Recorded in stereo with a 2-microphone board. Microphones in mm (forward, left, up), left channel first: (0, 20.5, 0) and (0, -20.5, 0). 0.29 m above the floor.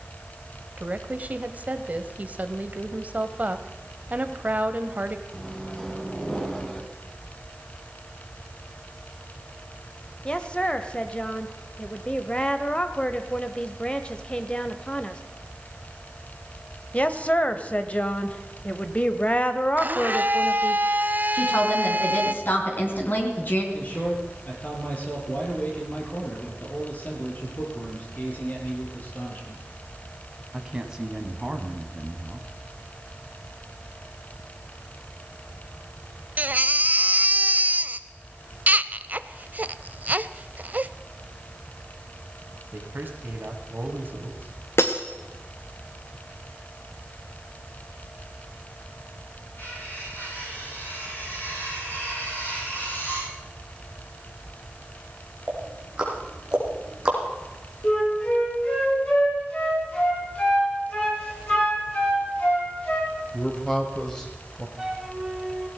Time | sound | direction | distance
0.8 | a woman speaking | 40° right (ahead or behind) | 1.4 m
5.3 | a microwave | 15° left (ahead or behind) | 1.8 m
10.2 | a woman speaking | 25° left (ahead or behind) | 1.0 m
16.9 | a woman speaking | 35° left (ahead or behind) | 1.2 m
19.8 | a blender | 50° right (ahead or behind) | 0.7 m
21.3 | a woman speaking | 45° left (ahead or behind) | 3.5 m
23.7 | a man speaking | 45° left (ahead or behind) | 5.5 m
30.5 | a man speaking | 15° right (ahead or behind) | 2 m
36.4 | a baby crying | 40° right (ahead or behind) | 0.5 m
42.7 | a man speaking | 50° right (ahead or behind) | 3 m
44.8 | breaking glass | 85° left | 1.9 m
49.6 | cutlery clinking | 60° left (ahead or behind) | 7.5 m
55.5 | ticking | 20° right (ahead or behind) | 5 m
57.8 | a flute | 40° left (ahead or behind) | 6 m
63.3 | a man speaking | 10° left (ahead or behind) | 1.5 m
64.8 | a flute | 15° right (ahead or behind) | 3 m